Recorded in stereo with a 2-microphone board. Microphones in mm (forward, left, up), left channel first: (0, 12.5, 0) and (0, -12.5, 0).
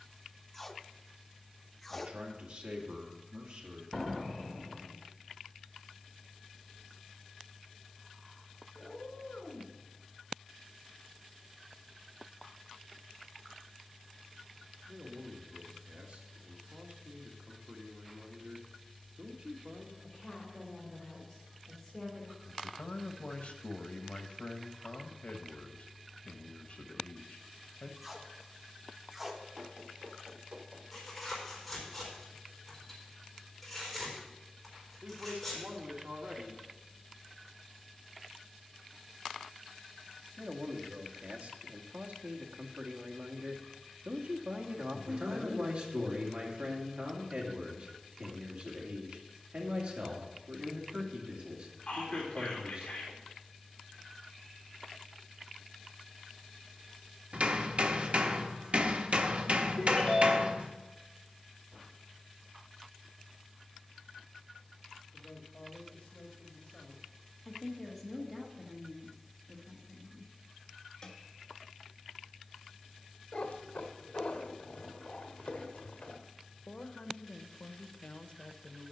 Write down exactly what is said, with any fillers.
I'm trying to savor Mercer. I don't want to protest. We're talking to comforting reminder. Don't you find a cat around the house? I stand at the time of my story, my friend Tom Edwards, ten years of age, had We've wasted one wish already. I don't want to protest. And toss me the comforting reminder. Don't you find it awfully funny? At the time of my story, my friend Tom Edwards, ten years of age, and myself were in the turkey business. We could find this. I think there is no doubt that I mean the comforting one. four hundred twenty pounds has been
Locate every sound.
0.5 s tape being pulled: 5° left (ahead or behind), 0.6 m
1.9 s a man speaking: 60° right (ahead or behind), 2 m
3.9 s a door slam: 5° left (ahead or behind), 2 m
8.8 s a cat meowing: 60° left (ahead or behind), 1.8 m
14.9 s a man speaking: 70° right (ahead or behind), 1.6 m
20.0 s a woman speaking: 15° left (ahead or behind), 2.5 m
22.4 s a man speaking: 65° left (ahead or behind), 1.2 m
28.0 s tape being pulled: 10° right (ahead or behind), 1.3 m
29.6 s running footsteps: 60° right (ahead or behind), 1.8 m; by 30.8 s 70° right (ahead or behind), 2.5 m
30.9 s tearing paper: 5° left (ahead or behind), 4.5 m
35.0 s a man speaking: 65° right (ahead or behind), 2 m
40.4 s a man speaking: 75° right (ahead or behind), 1.3 m
44.9 s a man speaking: 60° right (ahead or behind), 2.5 m
51.9 s whispering: 50° left (ahead or behind), 4 m
57.3 s hammering: 55° right (ahead or behind), 0.8 m
59.8 s a ringtone: 20° left (ahead or behind), 1.9 m
65.1 s a woman speaking: 80° left, 1.4 m
67.5 s a woman speaking: 5° left (ahead or behind), 1.4 m
71.0 s a snare drum: 30° left (ahead or behind), 1.2 m
73.3 s a cat meowing: 65° left (ahead or behind), 1.3 m
76.7 s a woman speaking: 45° left (ahead or behind), 1.1 m